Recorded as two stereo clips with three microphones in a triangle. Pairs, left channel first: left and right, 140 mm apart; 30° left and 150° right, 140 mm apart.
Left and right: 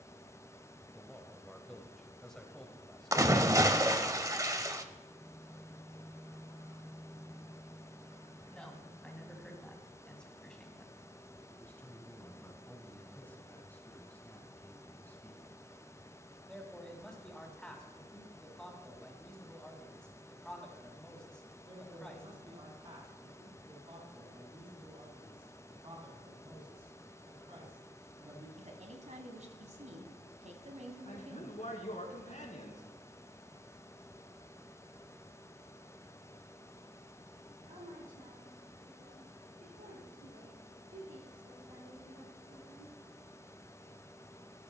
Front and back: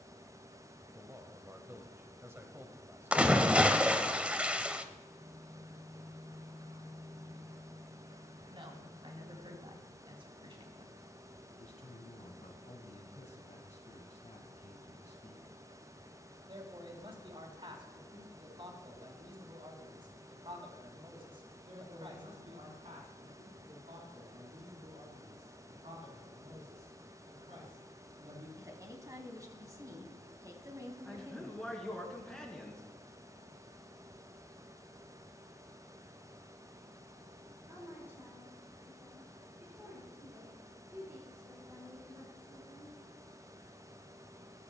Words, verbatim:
the law of our village, as I told you last time. No, I never heard that answer for Shane. Just turn it on, but only in this pastor's advocating to speak. Therefore, it must be our task to prove to the thoughtful by reasonable arguments the prophet of Moses. Therefore, it must be our task to prove to the thoughtful by reasonable arguments the prophet of Moses and Christ. At any time you wish to be seen, take the ring from your finger. And who are your companions? Oh, my child. Before you see it, you be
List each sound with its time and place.
0.9 s a man speaking: 170° left, 0.9 m
3.1 s a splash: 80° right, 0.7 m
5.1 s a microwave: 140° right, 3 m
8.5 s a woman speaking: 170° left, 2 m
11.5 s a man speaking: 15° left, 1.6 m
16.5 s a man speaking: 175° left, 2.5 m
21.6 s a man speaking: 130° right, 3 m
28.6 s a woman speaking: 90° right, 1.6 m
31.1 s a man speaking: 115° left, 2.5 m
37.7 s a woman speaking: 80° right, 5.5 m